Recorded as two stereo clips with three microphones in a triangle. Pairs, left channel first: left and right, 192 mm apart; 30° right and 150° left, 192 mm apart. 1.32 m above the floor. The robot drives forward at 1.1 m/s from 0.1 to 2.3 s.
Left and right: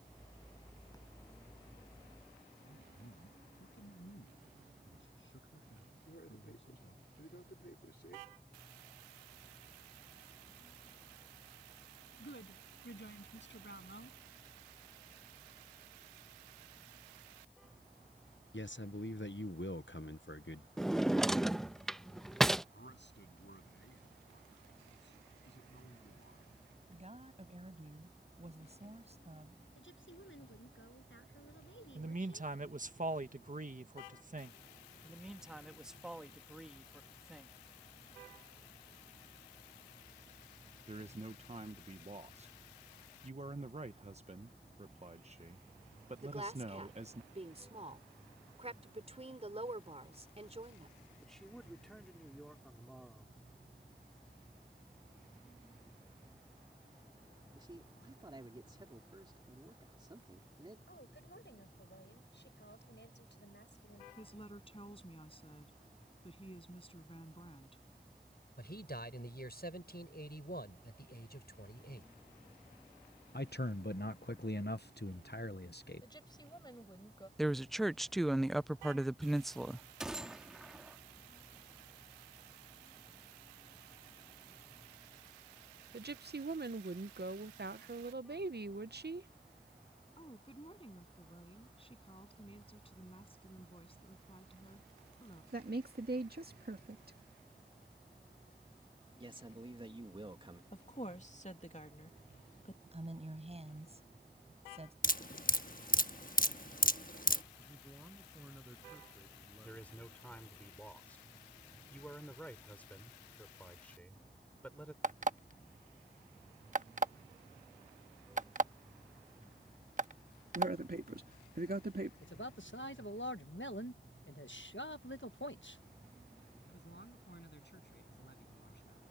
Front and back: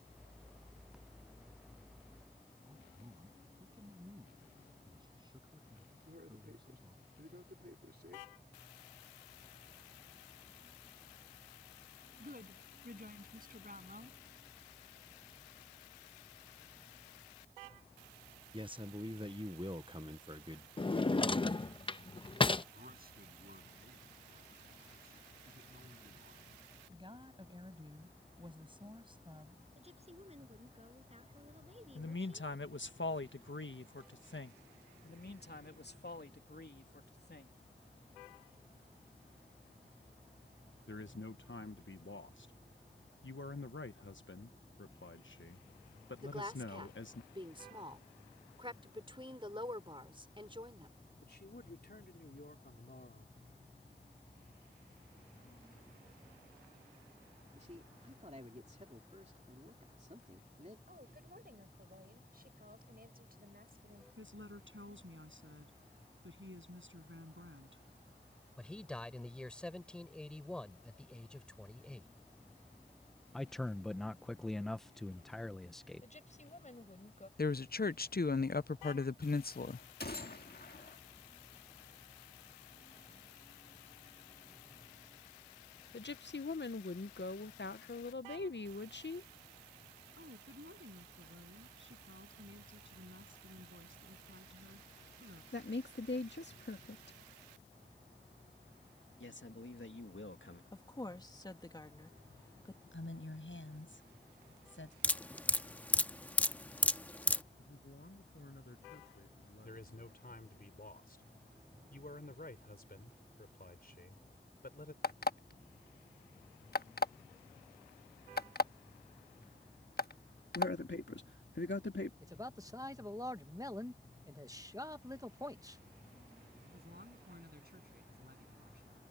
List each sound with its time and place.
2.6 s a man speaking: 85° left
6.1 s a man speaking: 120° left
12.2 s a woman speaking: 110° left
18.5 s a man speaking: 90° left
20.8 s a drawer: 5° left
22.7 s a man speaking: 110° left
26.9 s a woman speaking: 145° right
29.8 s a woman speaking: 95° left
31.9 s a man speaking: 40° right
35.0 s a man speaking: 5° right
40.9 s a man speaking: 35° right
46.2 s a woman speaking: 145° right
51.2 s a man speaking: 5° left
57.5 s a man speaking: 155° right
60.9 s a woman speaking: 110° left
64.2 s a woman speaking: 150° left
68.6 s a man speaking: 55° left
73.3 s a man speaking: 60° left
76.0 s a woman speaking: 20° left
77.4 s a woman speaking: straight ahead
80.0 s a gunshot: 5° right
85.9 s a woman speaking: 55° right
90.2 s a woman speaking: 150° left
95.5 s a woman speaking: 55° right
99.2 s a man speaking: 25° right
100.7 s a woman speaking: 40° left
102.9 s a woman speaking: 30° right
105.0 s dripping: 50° left
107.6 s a man speaking: straight ahead
109.7 s a man speaking: 10° left
115.0 s an alarm clock: 50° right
120.5 s a man speaking: 50° right
122.2 s a man speaking: 80° left
126.6 s a man speaking: 115° left